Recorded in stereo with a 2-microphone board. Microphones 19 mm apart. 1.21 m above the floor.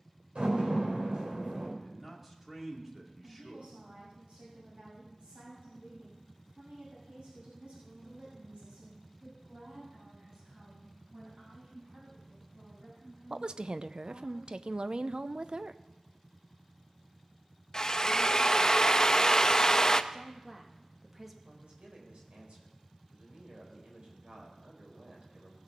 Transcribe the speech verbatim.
Not strange that he should. People saw it, circling about it, silent and waiting, coming at the pace which in this world the litanies assume. The glad hour has come when I can part with it for a recompense. What was to hinder her from taking Lorraine home with her? John Black, the principal, was giving this answer. The demeanor of the image of God underwent a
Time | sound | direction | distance
0.3 | a door slam | 70° right (ahead or behind) | 4 m
1.8 | a man speaking | 10° right (ahead or behind) | 2.5 m
3.2 | a woman speaking | 85° right | 6.5 m
9.2 | a woman speaking | 55° right (ahead or behind) | 7.5 m
13.3 | a woman speaking | 50° right (ahead or behind) | 0.5 m
17.7 | a drill | 30° left (ahead or behind) | 0.5 m
20.1 | a woman speaking | 20° right (ahead or behind) | 1.9 m
21.4 | a man speaking | 75° right (ahead or behind) | 5 m